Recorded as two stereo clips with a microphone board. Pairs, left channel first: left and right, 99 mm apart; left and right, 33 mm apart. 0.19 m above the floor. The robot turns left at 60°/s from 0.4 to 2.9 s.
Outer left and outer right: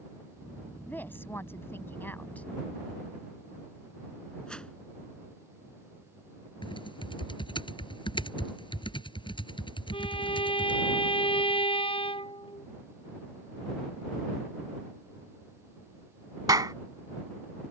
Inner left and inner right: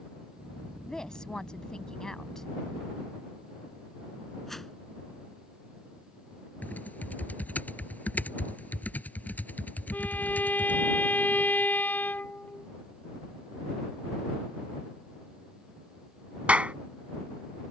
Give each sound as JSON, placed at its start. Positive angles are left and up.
{"t": 0.9, "sound": "a woman speaking", "side_deg": 20}
{"t": 4.5, "sound": "a whoosh", "side_deg": 10}
{"t": 6.6, "sound": "typing on a keyboard", "side_deg": 55}
{"t": 9.9, "sound": "a violin", "side_deg": 60}
{"t": 16.5, "sound": "a clap", "side_deg": -40}